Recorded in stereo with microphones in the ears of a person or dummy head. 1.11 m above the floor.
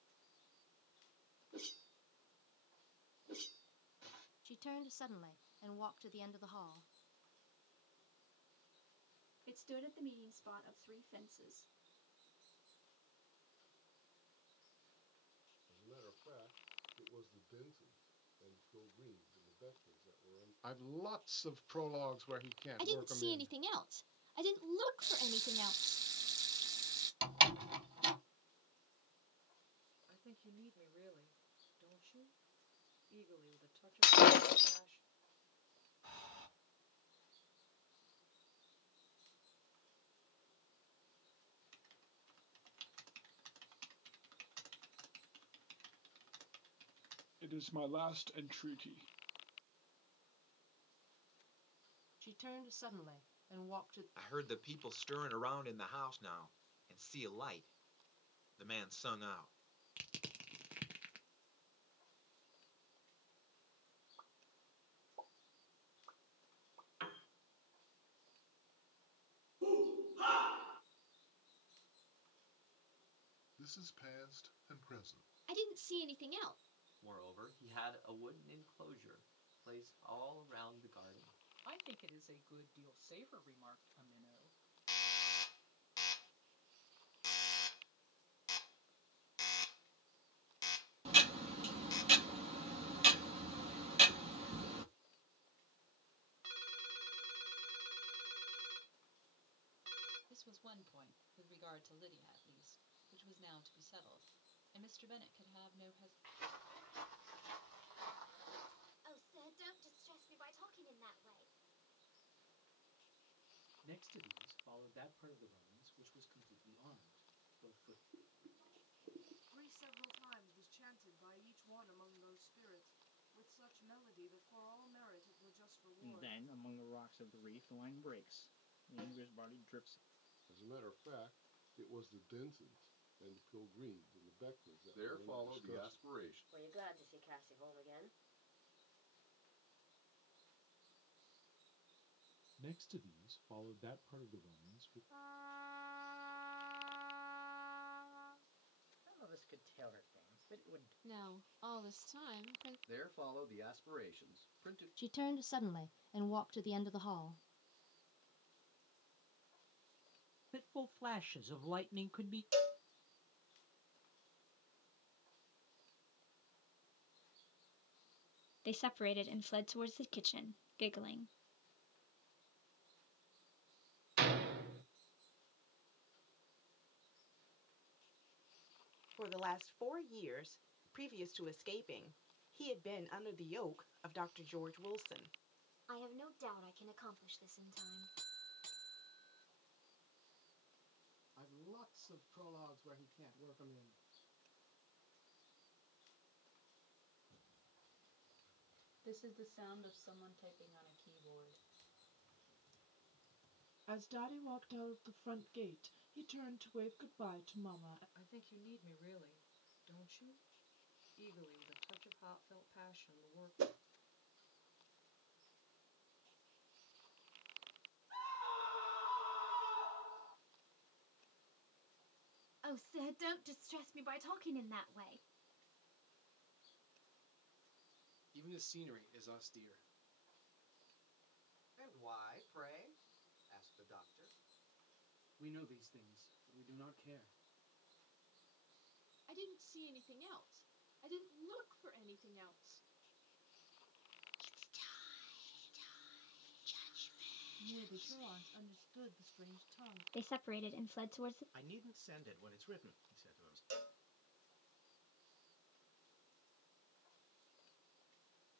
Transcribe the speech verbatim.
She turned suddenly and walked to the end of the hall. It stood at the meeting spot of three fences. As a matter of fact, it was the Dentons and Phil Greens and the Beckmans that were in. I've lots of prologues where he can't work them in. I didn't see anything else. I didn't look for anything else. I think you need me, really, don't you? Eagerly, with a touch of passion. It is my last entreaty. She turned suddenly and walked to... I heard the people stirring around in the house now and see a light. The man sung out. This is past and present. I didn't see anything else. Moreover, he had a wooden enclosure placed all around the garden. I think it is a good deal safer, remarked a minnow. This was one point, with regard to Lydia at least, which was now to be settled, and Mister Bennet could have no hesitation. Oh, sir, don't distress me by talking in that way. Next to these followed that part of the Romans which was completely armed, both foot. Three several times was chanted by each one among those spirits, with such melody that for all merit it were just reward. Then, among the rocks of the reef, the line breaks. The English body drips. As a matter of fact, it was the Dentons and the Phil Greens and the Beckmans that there followed the aspiration. Were you glad to see Cassie home again? Next to these followed that part of the Romans with... Some of us could tell her things, but it wouldn't... No, all this time... Prin there followed the aspirations, printed... She turned suddenly and walked to the end of the hall. Fitful flashes of lightning could be... They separated and fled towards the kitchen, giggling. For the last four years, previous to escaping, he had been under the yoke of Doctor George Wilson. I have no doubt I can accomplish this in time. I've lots of prologues where he can't work them in. This is the sound of someone typing on a keyboard. As Daddy walked out of the front gate, he turned to wave goodbye to Mama. I think you need me, really, don't you? Eagerly, with a touch of heartfelt passion, the work... Oh, sir, don't distress me by talking in that way. Even the scenery is austere. And why, pray? Asked the doctor. We know these things, but we do not care. I didn't see anything else. I didn't look for anything else. It's time, time, judgment. Near the Sherlocks understood the strange tongue. They separated and fled towards the... I needn't send it when it's written, he said to himself.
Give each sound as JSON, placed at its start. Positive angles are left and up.
{"t": 1.5, "sound": "a whoosh", "side_deg": -60, "distance_m": 1.9}
{"t": 4.5, "sound": "a woman speaking", "side_deg": 80, "distance_m": 0.7}
{"t": 9.5, "sound": "a woman speaking", "side_deg": -65, "distance_m": 2.5}
{"t": 15.7, "sound": "a man speaking", "side_deg": -25, "distance_m": 1.4}
{"t": 20.6, "sound": "a man speaking", "side_deg": 0, "distance_m": 1.2}
{"t": 22.8, "sound": "a woman speaking", "side_deg": -25, "distance_m": 0.5}
{"t": 25.0, "sound": "a running tap", "side_deg": -20, "distance_m": 0.7}
{"t": 27.2, "sound": "a door slam", "side_deg": -30, "distance_m": 1.9}
{"t": 30.1, "sound": "a woman speaking", "side_deg": -55, "distance_m": 1.8}
{"t": 34.0, "sound": "breaking glass", "side_deg": 55, "distance_m": 0.8}
{"t": 36.0, "sound": "breathing", "side_deg": -70, "distance_m": 2.5}
{"t": 41.7, "sound": "writing", "side_deg": -80, "distance_m": 1.2}
{"t": 47.4, "sound": "a man speaking", "side_deg": -35, "distance_m": 0.8}
{"t": 52.2, "sound": "a woman speaking", "side_deg": -15, "distance_m": 1.2}
{"t": 54.2, "sound": "a man speaking", "side_deg": 5, "distance_m": 1.2}
{"t": 60.0, "sound": "crushing", "side_deg": -10, "distance_m": 0.6}
{"t": 64.2, "sound": "a pop", "side_deg": -50, "distance_m": 2.5}
{"t": 67.0, "sound": "a piano", "side_deg": -55, "distance_m": 1.6}
{"t": 69.6, "sound": "a shout", "side_deg": -65, "distance_m": 2.5}
{"t": 73.6, "sound": "a man speaking", "side_deg": 60, "distance_m": 1.2}
{"t": 75.5, "sound": "a woman speaking", "side_deg": -45, "distance_m": 1.6}
{"t": 77.0, "sound": "a man speaking", "side_deg": -80, "distance_m": 2.5}
{"t": 81.7, "sound": "a woman speaking", "side_deg": -35, "distance_m": 2.0}
{"t": 84.9, "sound": "a doorbell", "side_deg": 20, "distance_m": 0.6}
{"t": 91.0, "sound": "ticking", "side_deg": -30, "distance_m": 0.9}
{"t": 96.4, "sound": "a ringtone", "side_deg": -35, "distance_m": 0.9}
{"t": 100.3, "sound": "a woman speaking", "side_deg": -25, "distance_m": 2.0}
{"t": 106.2, "sound": "footsteps", "side_deg": -45, "distance_m": 2.0}
{"t": 109.0, "sound": "a woman speaking", "side_deg": -20, "distance_m": 2.0}
{"t": 113.8, "sound": "a man speaking", "side_deg": -85, "distance_m": 2.5}
{"t": 118.1, "sound": "boiling", "side_deg": -70, "distance_m": 0.7}
{"t": 119.5, "sound": "a woman speaking", "side_deg": -75, "distance_m": 2.5}
{"t": 126.0, "sound": "a man speaking", "side_deg": 30, "distance_m": 0.7}
{"t": 129.0, "sound": "a snare drum", "side_deg": -45, "distance_m": 1.9}
{"t": 130.5, "sound": "a man speaking", "side_deg": -40, "distance_m": 1.5}
{"t": 134.9, "sound": "a man speaking", "side_deg": -75, "distance_m": 2.0}
{"t": 136.5, "sound": "a woman speaking", "side_deg": -45, "distance_m": 2.0}
{"t": 142.6, "sound": "a man speaking", "side_deg": -25, "distance_m": 0.6}
{"t": 145.1, "sound": "a trumpet", "side_deg": -20, "distance_m": 1.8}
{"t": 149.1, "sound": "a man speaking", "side_deg": -65, "distance_m": 1.2}
{"t": 151.0, "sound": "a woman speaking", "side_deg": -25, "distance_m": 0.5}
{"t": 152.9, "sound": "a man speaking", "side_deg": -55, "distance_m": 1.3}
{"t": 155.0, "sound": "a woman speaking", "side_deg": 15, "distance_m": 0.6}
{"t": 160.5, "sound": "a man speaking", "side_deg": -10, "distance_m": 0.5}
{"t": 162.5, "sound": "a cowbell", "side_deg": -65, "distance_m": 2.5}
{"t": 168.7, "sound": "a woman speaking", "side_deg": 40, "distance_m": 0.7}
{"t": 174.2, "sound": "a door slam", "side_deg": -55, "distance_m": 0.8}
{"t": 179.2, "sound": "a woman speaking", "side_deg": 5, "distance_m": 1.0}
{"t": 185.9, "sound": "a woman speaking", "side_deg": -75, "distance_m": 2.5}
{"t": 187.8, "sound": "a buzzer", "side_deg": -45, "distance_m": 1.4}
{"t": 191.4, "sound": "a man speaking", "side_deg": -25, "distance_m": 1.5}
{"t": 197.3, "sound": "typing on a keyboard", "side_deg": -60, "distance_m": 2.0}
{"t": 203.9, "sound": "a woman speaking", "side_deg": -35, "distance_m": 1.3}
{"t": 208.2, "sound": "a woman speaking", "side_deg": 55, "distance_m": 1.1}
{"t": 213.6, "sound": "a whoosh", "side_deg": -80, "distance_m": 0.5}
{"t": 218.1, "sound": "a scream", "side_deg": -70, "distance_m": 1.7}
{"t": 222.6, "sound": "a woman speaking", "side_deg": -55, "distance_m": 1.5}
{"t": 228.3, "sound": "a man speaking", "side_deg": -80, "distance_m": 1.6}
{"t": 231.8, "sound": "a man speaking", "side_deg": -80, "distance_m": 3.0}
{"t": 235.4, "sound": "a man speaking", "side_deg": -55, "distance_m": 1.9}
{"t": 239.3, "sound": "a woman speaking", "side_deg": -20, "distance_m": 1.5}
{"t": 244.4, "sound": "whispering", "side_deg": 65, "distance_m": 0.8}
{"t": 247.6, "sound": "a woman speaking", "side_deg": -75, "distance_m": 1.6}
{"t": 250.1, "sound": "a woman speaking", "side_deg": 20, "distance_m": 0.7}
{"t": 251.5, "sound": "a man speaking", "side_deg": -75, "distance_m": 1.3}
{"t": 253.7, "sound": "a cowbell", "side_deg": -65, "distance_m": 1.5}